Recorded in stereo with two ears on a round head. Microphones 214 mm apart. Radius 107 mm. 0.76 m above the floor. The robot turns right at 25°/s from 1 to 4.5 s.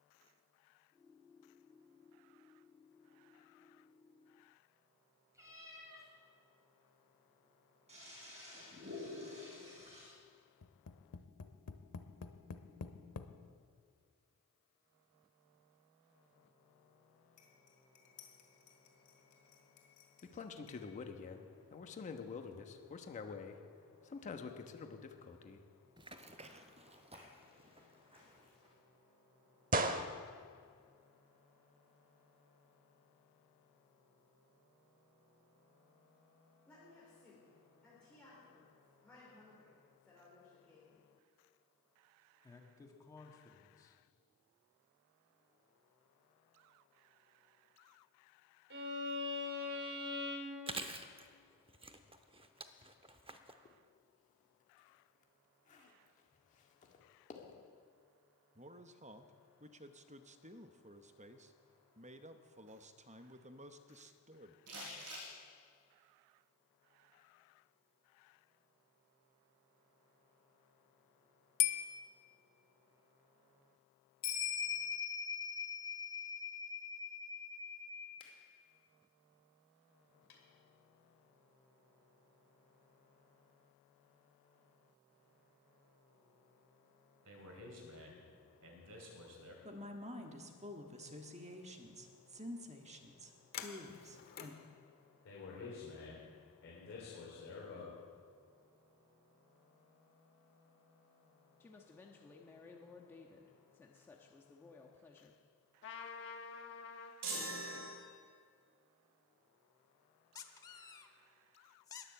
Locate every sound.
5.3 s a cat meowing: 15° right (ahead or behind), 3.5 m
7.9 s a toilet flushing: 30° right (ahead or behind), 5.5 m
10.6 s tapping: 70° left (ahead or behind), 0.9 m
17.4 s cutlery clinking: 35° left (ahead or behind), 2.5 m
20.2 s a man speaking: 30° left (ahead or behind), 1.1 m
26.0 s running footsteps: 20° right (ahead or behind), 0.7 m
29.7 s a gunshot: 35° right (ahead or behind), 0.7 m
36.7 s a woman speaking: 5° left (ahead or behind), 3 m
42.4 s a man speaking: 15° left (ahead or behind), 1.8 m
48.7 s a violin: 60° right (ahead or behind), 2.5 m
50.7 s chewing: 25° right (ahead or behind), 0.7 m
53.6 s a zipper: 30° left (ahead or behind), 1.7 m
58.5 s a man speaking: 30° right (ahead or behind), 0.7 m
64.7 s crumpling: 70° right (ahead or behind), 6.5 m
71.6 s a bell: 50° left (ahead or behind), 0.8 m
74.2 s a bell: 60° left (ahead or behind), 3.5 m
78.2 s a finger snap: 25° left (ahead or behind), 2.5 m
80.3 s a snare drum: 55° left (ahead or behind), 2.5 m
87.2 s a man speaking: 70° right (ahead or behind), 3 m
89.7 s a woman speaking: 30° right (ahead or behind), 1.3 m
93.5 s a sliding door: 40° left (ahead or behind), 1.4 m
95.2 s a man speaking: 55° left (ahead or behind), 3.5 m
101.6 s a woman speaking: 10° left (ahead or behind), 0.9 m
105.8 s a trumpet: 50° left (ahead or behind), 1.3 m
107.2 s a chime: 80° right, 3 m
110.3 s a squeak: 15° left (ahead or behind), 0.8 m